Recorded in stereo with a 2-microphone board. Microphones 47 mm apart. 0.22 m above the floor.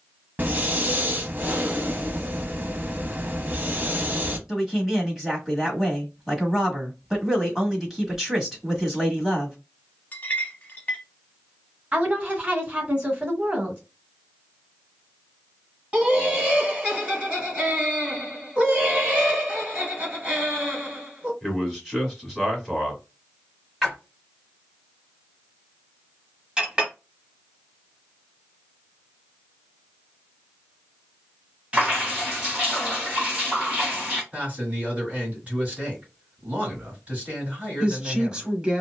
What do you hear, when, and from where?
0.4 s breathing: 35° right (ahead or behind), 0.6 m
4.5 s a man speaking: 5° right (ahead or behind), 1.2 m
10.1 s a clink: 35° left (ahead or behind), 0.8 m
11.9 s a woman speaking: 25° right (ahead or behind), 1.2 m
15.9 s laughter: 25° right (ahead or behind), 1.5 m
21.4 s a man speaking: 5° right (ahead or behind), 1.4 m
23.8 s a splash: 5° right (ahead or behind), 1.6 m
26.6 s a clink: 20° right (ahead or behind), 0.8 m
31.7 s dripping: 20° right (ahead or behind), 1.8 m
34.3 s a man speaking: 30° right (ahead or behind), 1.7 m
37.8 s a woman speaking: 20° right (ahead or behind), 1.0 m